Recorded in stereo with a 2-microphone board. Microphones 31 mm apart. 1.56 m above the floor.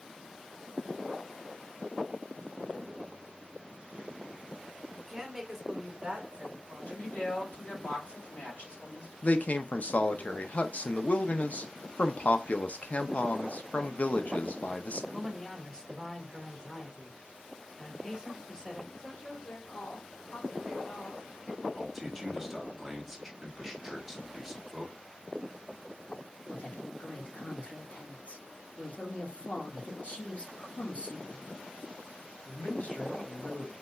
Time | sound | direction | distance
5.0 | a woman speaking | 5° left (ahead or behind) | 1.6 m
6.9 | a woman speaking | 65° left (ahead or behind) | 3 m
9.2 | a man speaking | 55° left (ahead or behind) | 0.6 m
15.1 | a man speaking | 25° left (ahead or behind) | 1.7 m
19.0 | a woman speaking | 70° left (ahead or behind) | 1.6 m
21.7 | a man speaking | centre (ahead or behind) | 1.4 m
26.5 | a woman speaking | 55° left (ahead or behind) | 1.8 m
32.5 | a man speaking | 60° left (ahead or behind) | 3.5 m